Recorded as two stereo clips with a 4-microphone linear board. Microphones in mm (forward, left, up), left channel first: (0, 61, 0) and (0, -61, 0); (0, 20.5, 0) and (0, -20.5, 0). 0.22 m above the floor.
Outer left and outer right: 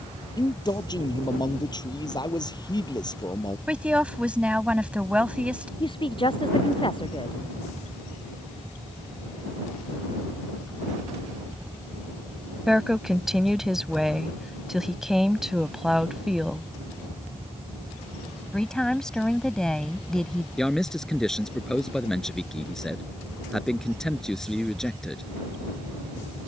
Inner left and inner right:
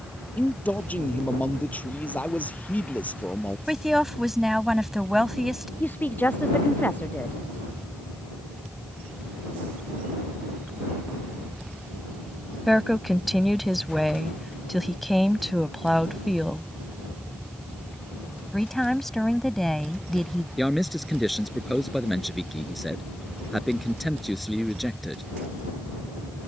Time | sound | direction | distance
0.4 | a man speaking | 35° left (ahead or behind) | ?
3.7 | a woman speaking | 10° right (ahead or behind) | ?
5.8 | a woman speaking | 45° left (ahead or behind) | ?
12.7 | a woman speaking | 5° right (ahead or behind) | ?
18.5 | a woman speaking | 5° left (ahead or behind) | ?
20.6 | a man speaking | 5° left (ahead or behind) | ?